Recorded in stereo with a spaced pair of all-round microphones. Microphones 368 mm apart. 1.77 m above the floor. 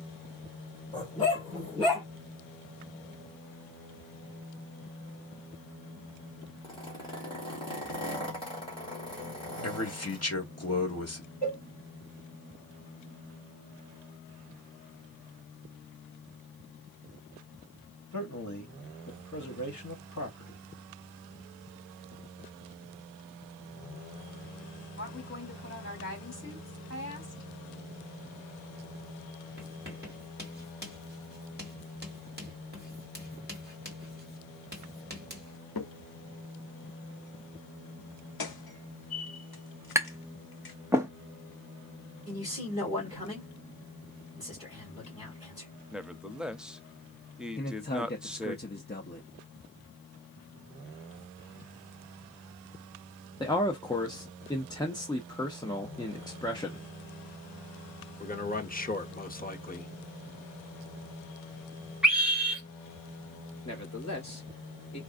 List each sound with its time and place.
0.9 s a dog barking: 20° left (ahead or behind), 2.5 m; by 2.1 s 15° left (ahead or behind), 4 m
6.6 s a zipper: 15° left (ahead or behind), 2.5 m
9.6 s a man speaking: 40° left (ahead or behind), 1.3 m
11.4 s a cowbell: 45° left (ahead or behind), 1.4 m
18.1 s a man speaking: 50° left (ahead or behind), 1.3 m
25.0 s a woman speaking: 30° left (ahead or behind), 3.5 m
29.6 s writing: 25° right (ahead or behind), 1.6 m
35.8 s a crack: 70° left (ahead or behind), 0.8 m
40.0 s tapping: 10° right (ahead or behind), 0.7 m
42.3 s a man speaking: 15° left (ahead or behind), 2.5 m
45.9 s a man speaking: centre (ahead or behind), 0.5 m
47.6 s a man speaking: 25° left (ahead or behind), 0.7 m
53.4 s a man speaking: 10° left (ahead or behind), 0.8 m
58.2 s a man speaking: 25° left (ahead or behind), 0.6 m
62.0 s a scream: centre (ahead or behind), 0.8 m
63.6 s a man speaking: 45° left (ahead or behind), 2.5 m